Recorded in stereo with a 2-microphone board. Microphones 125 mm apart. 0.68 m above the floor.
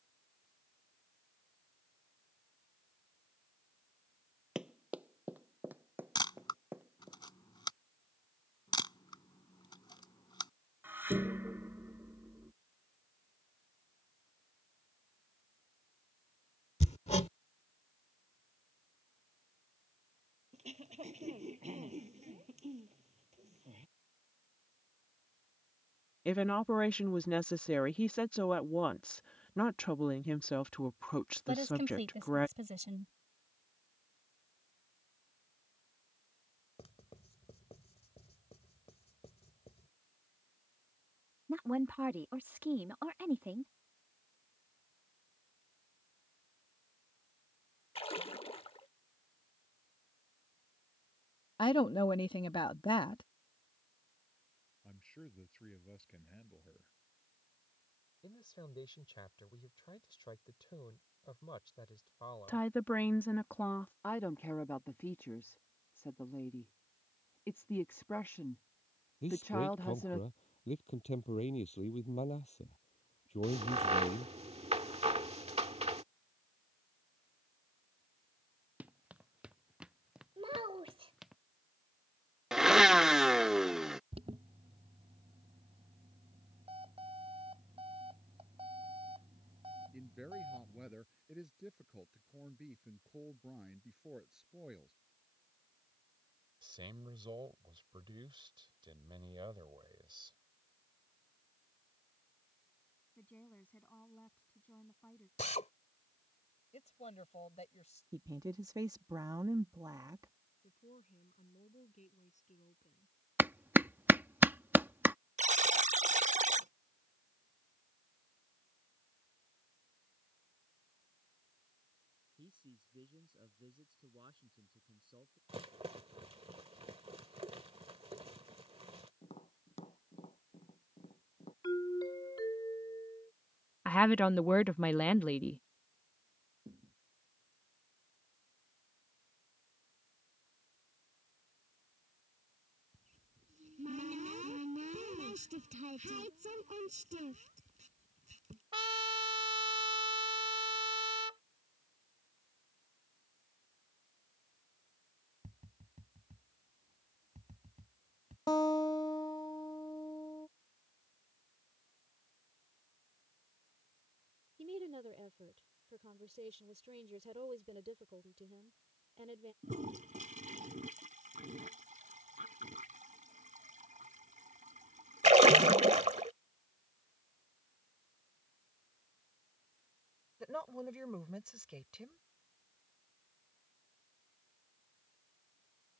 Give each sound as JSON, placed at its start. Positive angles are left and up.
{"t": 4.5, "sound": "running footsteps", "side_deg": -5}
{"t": 6.2, "sound": "a camera shutter", "side_deg": 35}
{"t": 10.8, "sound": "dishes clattering", "side_deg": -15}
{"t": 16.8, "sound": "hammering", "side_deg": 60}
{"t": 20.5, "sound": "throat clearing", "side_deg": -65}
{"t": 26.2, "sound": "a woman speaking", "side_deg": 10}
{"t": 31.5, "sound": "a woman speaking", "side_deg": -65}
{"t": 36.8, "sound": "writing", "side_deg": 55}
{"t": 41.5, "sound": "a woman speaking", "side_deg": -15}
{"t": 48.0, "sound": "a splash", "side_deg": 50}
{"t": 51.6, "sound": "a woman speaking", "side_deg": 40}
{"t": 54.8, "sound": "a man speaking", "side_deg": 5}
{"t": 58.2, "sound": "a man speaking", "side_deg": 40}
{"t": 62.5, "sound": "a woman speaking", "side_deg": 15}
{"t": 64.0, "sound": "a woman speaking", "side_deg": 15}
{"t": 69.2, "sound": "a man speaking", "side_deg": 60}
{"t": 73.4, "sound": "a crack", "side_deg": -55}
{"t": 78.8, "sound": "running footsteps", "side_deg": -10}
{"t": 80.4, "sound": "a child speaking", "side_deg": -50}
{"t": 82.5, "sound": "a blender", "side_deg": -5}
{"t": 84.1, "sound": "an alarm", "side_deg": -50}
{"t": 89.9, "sound": "a man speaking", "side_deg": -5}
{"t": 96.6, "sound": "a man speaking", "side_deg": -40}
{"t": 103.2, "sound": "a woman speaking", "side_deg": 10}
{"t": 105.4, "sound": "a drill", "side_deg": 70}
{"t": 106.7, "sound": "a woman speaking", "side_deg": 65}
{"t": 108.1, "sound": "a woman speaking", "side_deg": -30}
{"t": 110.6, "sound": "a woman speaking", "side_deg": 70}
{"t": 113.4, "sound": "a clap", "side_deg": -15}
{"t": 115.4, "sound": "a buzzer", "side_deg": -75}
{"t": 122.4, "sound": "a man speaking", "side_deg": -40}
{"t": 125.5, "sound": "a rattle", "side_deg": -50}
{"t": 129.2, "sound": "tapping", "side_deg": 60}
{"t": 131.6, "sound": "a doorbell", "side_deg": 35}
{"t": 133.8, "sound": "a woman speaking", "side_deg": 10}
{"t": 136.7, "sound": "a thud", "side_deg": -40}
{"t": 142.9, "sound": "a cupboard door", "side_deg": -75}
{"t": 148.7, "sound": "a trumpet", "side_deg": -45}
{"t": 155.4, "sound": "tapping", "side_deg": -75}
{"t": 158.5, "sound": "a guitar", "side_deg": 30}
{"t": 164.6, "sound": "a woman speaking", "side_deg": -55}
{"t": 169.6, "sound": "a toilet flushing", "side_deg": -85}
{"t": 175.2, "sound": "a splash", "side_deg": -65}
{"t": 180.4, "sound": "a woman speaking", "side_deg": -5}